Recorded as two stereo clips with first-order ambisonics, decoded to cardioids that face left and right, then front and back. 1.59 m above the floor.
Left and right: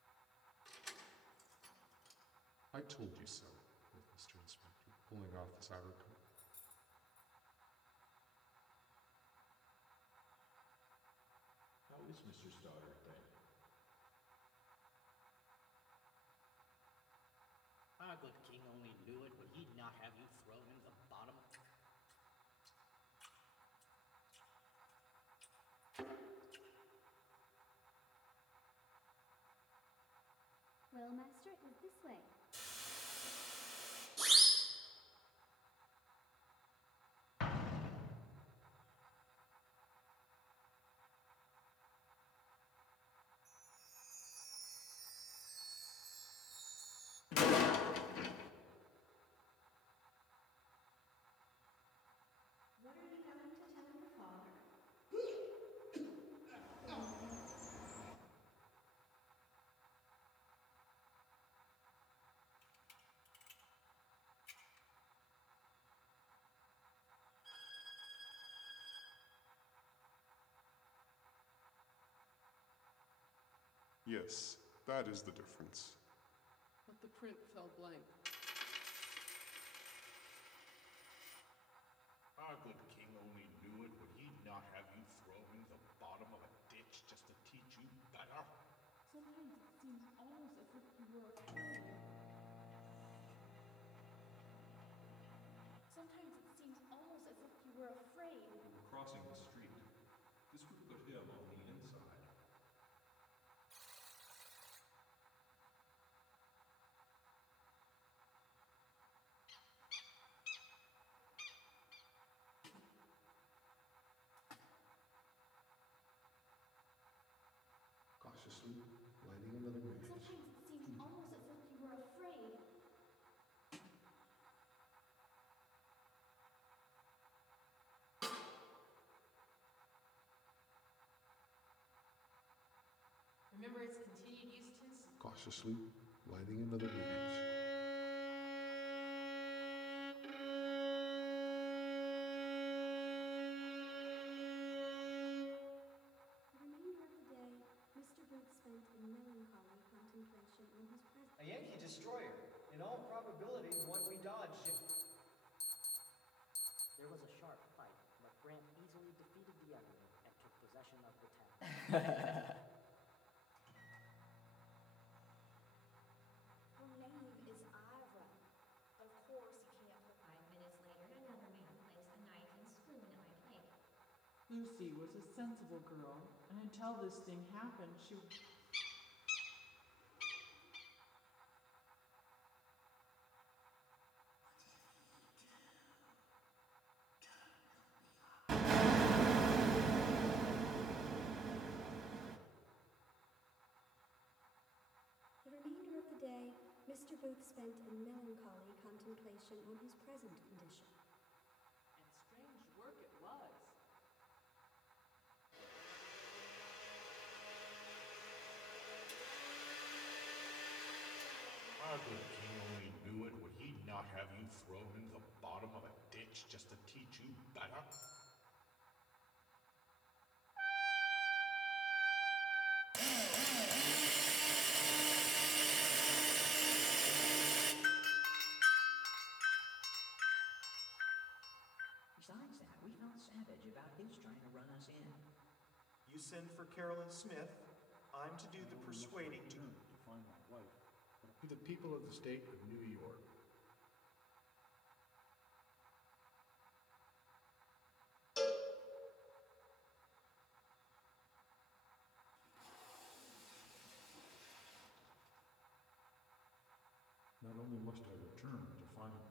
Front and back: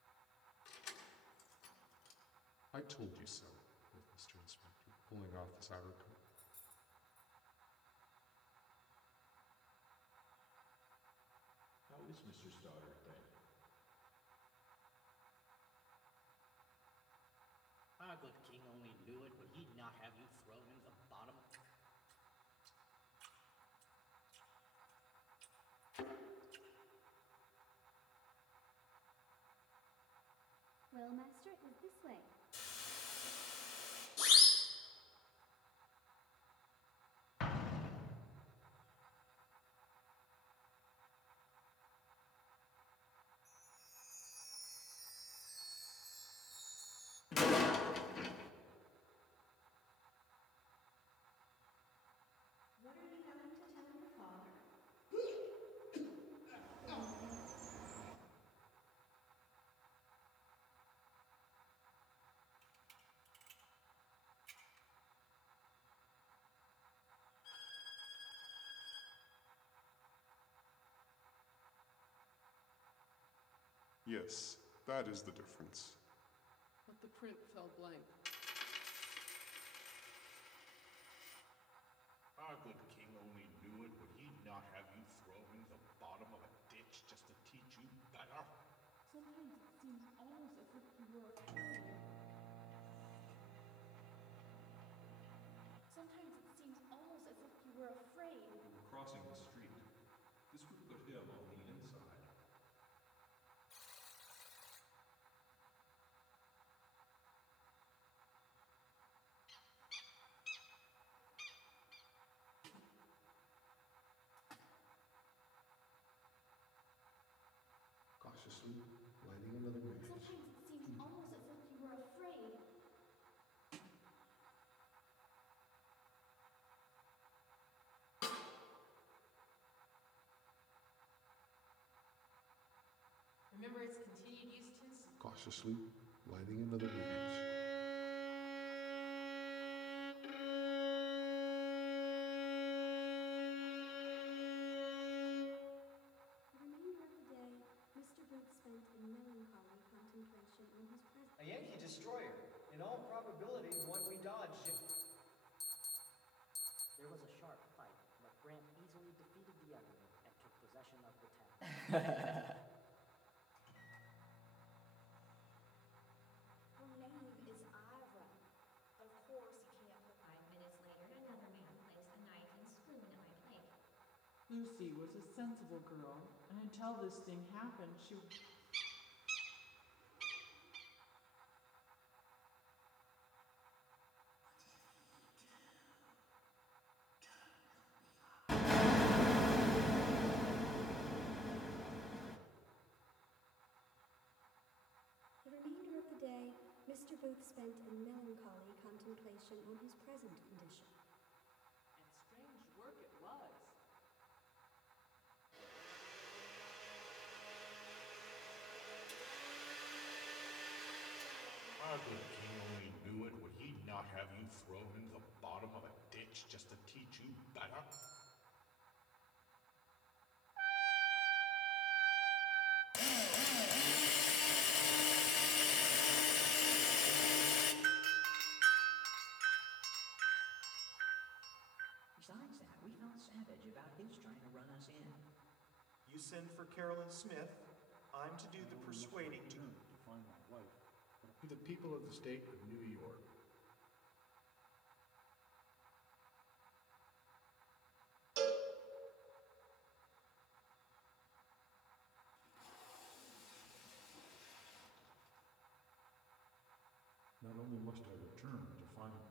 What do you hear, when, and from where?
0.7 s keys jangling: 5° left, 1.9 m
2.7 s a man speaking: 40° right, 1.0 m
6.3 s keys jangling: 60° left, 5 m
11.9 s a man speaking: 60° left, 1.5 m
18.0 s a man speaking: 85° left, 1.4 m
21.5 s dripping: 165° left, 2.5 m
25.9 s a thud: 15° right, 3 m
30.9 s a woman speaking: 160° left, 0.7 m
32.5 s a hiss: 10° left, 4 m
34.2 s a siren: straight ahead, 4.5 m
37.4 s an explosion: 40° left, 1.1 m
43.5 s a chime: 100° right, 0.9 m
47.3 s a door slam: 60° left, 0.8 m
52.8 s a woman speaking: 35° left, 5 m
55.1 s a shout: 5° right, 6.5 m
56.5 s a bird: 135° left, 1.9 m
62.6 s a camera shutter: 115° left, 5 m
67.4 s a violin: straight ahead, 6.5 m
74.1 s a man speaking: 55° left, 0.5 m
76.9 s a woman speaking: 25° left, 0.9 m
78.2 s a dropped coin: 40° left, 1.4 m
82.4 s a man speaking: 95° left, 2 m
89.1 s a woman speaking: 100° left, 5 m
91.4 s a microwave: 170° left, 0.9 m
95.9 s a woman speaking: 135° left, 3 m
98.6 s a man speaking: 65° left, 6.5 m
103.7 s a buzzer: 5° right, 1.5 m
109.5 s a bird: 70° left, 1.2 m
112.6 s a snare drum: 145° left, 4 m
114.4 s a splash: 65° left, 2.5 m
118.2 s a man speaking: 5° left, 5.5 m
120.0 s a woman speaking: 10° left, 4.5 m
123.7 s a snare drum: 170° left, 1.5 m
128.2 s a snare drum: 15° right, 4.5 m
133.5 s a woman speaking: 5° left, 5.5 m
135.2 s a man speaking: 145° left, 1.0 m
136.8 s a violin: 100° left, 1.3 m
140.2 s a violin: 25° right, 2 m
146.5 s a woman speaking: straight ahead, 1.2 m
151.4 s a woman speaking: 25° left, 3.5 m
153.7 s an alarm: 70° left, 2 m
157.0 s a man speaking: 95° left, 1.4 m
161.6 s laughter: 100° left, 0.5 m
163.6 s a microwave: 5° left, 5 m
166.8 s a woman speaking: 50° left, 2.5 m
170.2 s a woman speaking: 10° right, 6.5 m
174.5 s a woman speaking: 25° left, 1.1 m
178.3 s a bird: 110° left, 3.5 m
184.4 s whispering: 90° left, 4 m
188.5 s an explosion: 65° right, 1.0 m
195.4 s a woman speaking: straight behind, 2.5 m
202.0 s a woman speaking: 45° left, 3.5 m
205.5 s a blender: 80° left, 4.5 m
211.8 s a man speaking: 15° left, 1.7 m
217.9 s a bell: 115° left, 3 m
220.6 s a trumpet: 170° right, 0.9 m
222.9 s a drill: 10° right, 1.9 m
227.8 s a doorbell: 155° left, 1.0 m
232.2 s a man speaking: 115° left, 1.8 m
236.1 s a man speaking: 165° left, 1.5 m
238.6 s a man speaking: 150° left, 0.8 m
241.4 s a man speaking: 55° left, 1.2 m
248.4 s a cowbell: 165° left, 2.5 m
252.4 s tape being pulled: 30° left, 3 m
257.4 s a man speaking: 140° left, 2.5 m